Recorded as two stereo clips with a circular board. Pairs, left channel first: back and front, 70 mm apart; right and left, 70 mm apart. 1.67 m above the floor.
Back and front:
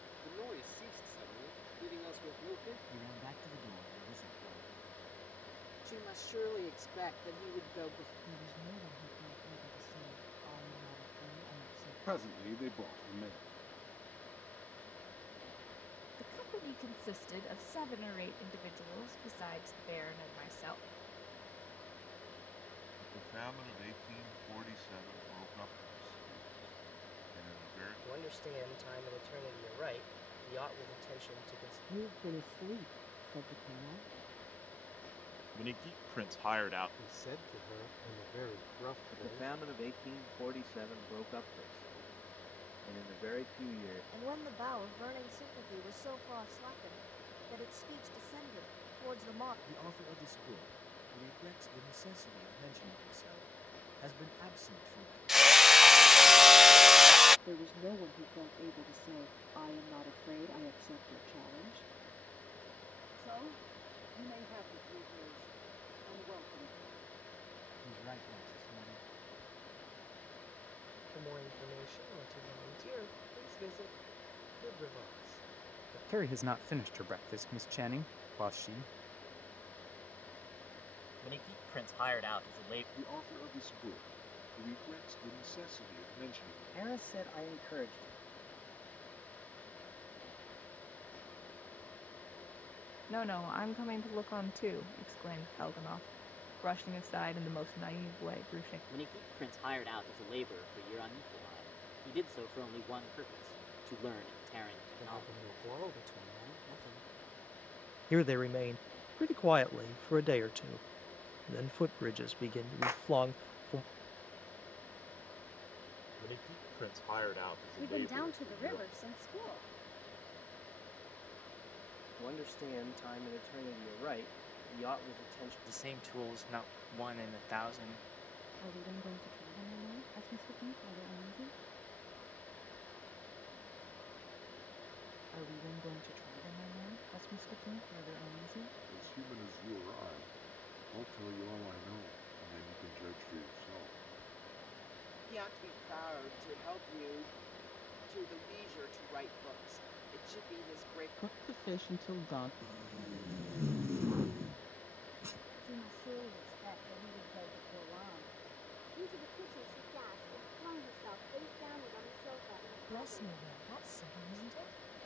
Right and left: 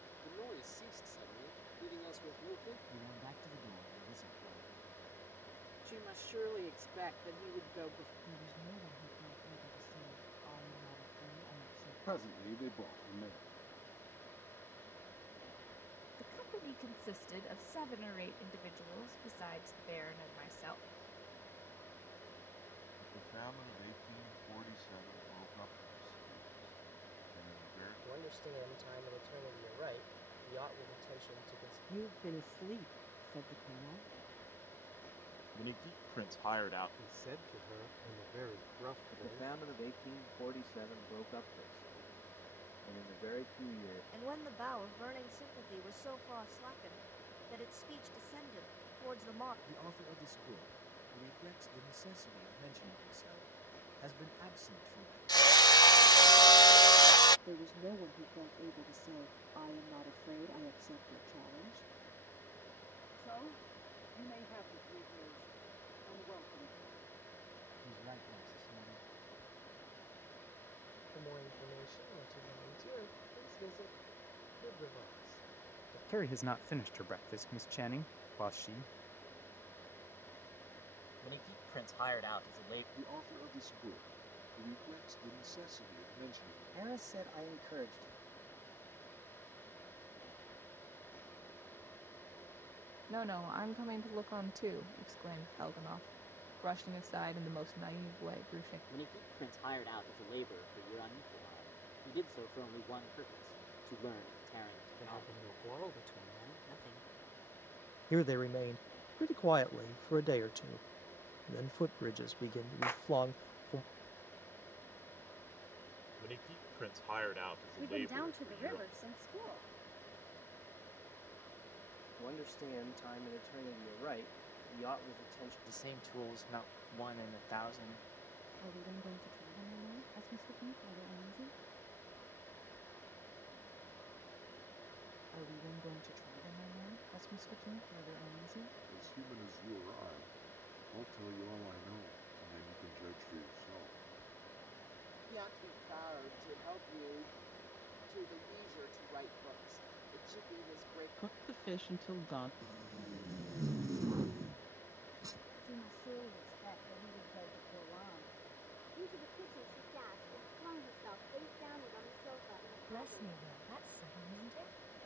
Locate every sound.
0.2 s a man speaking: 65° right
2.9 s a man speaking: 55° left
5.8 s a woman speaking: 145° left
8.2 s a woman speaking: 15° right
12.1 s a man speaking: 90° right
16.2 s a woman speaking: 140° right
23.0 s a man speaking: 85° right
28.1 s a man speaking: 90° left
31.9 s a woman speaking: 10° right
35.5 s a man speaking: 80° right
37.0 s a man speaking: 145° left
39.1 s a man speaking: 100° right
44.1 s a woman speaking: 10° left
49.7 s a man speaking: 45° left
55.3 s hammering: 85° right
57.5 s a woman speaking: 70° left
63.2 s a woman speaking: 40° right
67.8 s a man speaking: 105° left
71.1 s a woman speaking: 85° right
76.1 s a man speaking: 45° right
81.2 s a man speaking: 120° right
82.9 s a man speaking: 110° left
86.7 s a man speaking: 115° left
93.1 s a woman speaking: 120° left
98.9 s a man speaking: 90° right
105.0 s a man speaking: 15° right
108.1 s a man speaking: 105° right
112.8 s a clap: 40° right
116.2 s a man speaking: 175° left
117.8 s a woman speaking: 140° left
122.2 s a man speaking: 130° right
125.7 s a man speaking: 80° right
128.6 s a woman speaking: 70° left
135.3 s a woman speaking: 60° left
138.9 s a man speaking: 50° left
145.3 s a woman speaking: 90° left
151.2 s a woman speaking: 165° right
152.6 s tape being pulled: 55° left
155.6 s a woman speaking: 45° right
159.0 s a woman speaking: 35° left
162.9 s a woman speaking: 160° left